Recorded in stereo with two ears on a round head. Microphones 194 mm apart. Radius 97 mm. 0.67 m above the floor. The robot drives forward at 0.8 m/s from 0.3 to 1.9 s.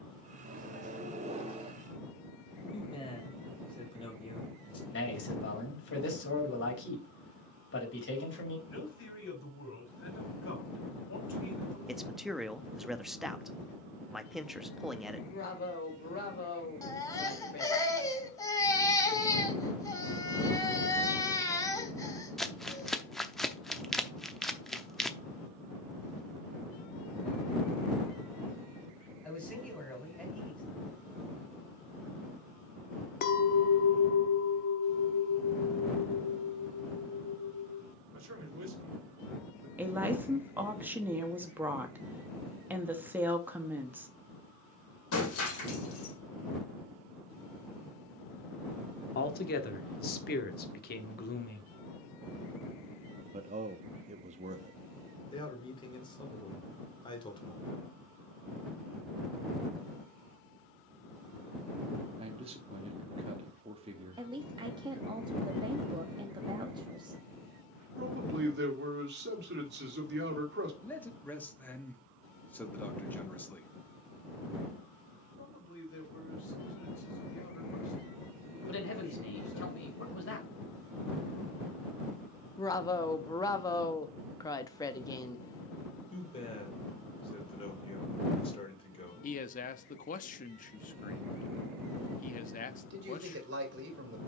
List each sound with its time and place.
0.4 s a microwave: 45° right (ahead or behind), 1.0 m; by 1.7 s 25° right (ahead or behind), 1.7 m
2.7 s a man speaking: 25° left (ahead or behind), 3 m
4.9 s a man speaking: 60° left (ahead or behind), 3.5 m
8.7 s a man speaking: 65° left (ahead or behind), 4 m
11.9 s a man speaking: centre (ahead or behind), 0.5 m
15.3 s a woman speaking: 45° left (ahead or behind), 3 m
16.8 s a baby crying: 15° left (ahead or behind), 1.2 m
22.4 s crumpling: centre (ahead or behind), 0.7 m
29.2 s a man speaking: 5° left (ahead or behind), 3.5 m
33.2 s a clink: 45° left (ahead or behind), 0.8 m
38.1 s a man speaking: 65° right (ahead or behind), 1.9 m
39.8 s a woman speaking: 10° right (ahead or behind), 1.1 m
45.1 s breaking glass: 70° left (ahead or behind), 3.5 m
49.1 s a man speaking: 45° left (ahead or behind), 1.2 m
53.3 s a man speaking: 35° right (ahead or behind), 0.5 m
55.3 s a man speaking: 20° left (ahead or behind), 1.8 m
62.2 s a man speaking: 30° right (ahead or behind), 1.0 m
64.2 s a woman speaking: 20° right (ahead or behind), 0.6 m
68.0 s a man speaking: 50° right (ahead or behind), 2.0 m
70.8 s a man speaking: 10° left (ahead or behind), 0.9 m
75.4 s a man speaking: 65° left (ahead or behind), 3.5 m
78.7 s a man speaking: 60° left (ahead or behind), 3 m
82.6 s a woman speaking: 15° left (ahead or behind), 0.6 m
86.1 s a man speaking: 25° left (ahead or behind), 2.5 m
89.2 s a man speaking: 40° left (ahead or behind), 0.7 m
92.9 s a man speaking: 55° right (ahead or behind), 2.5 m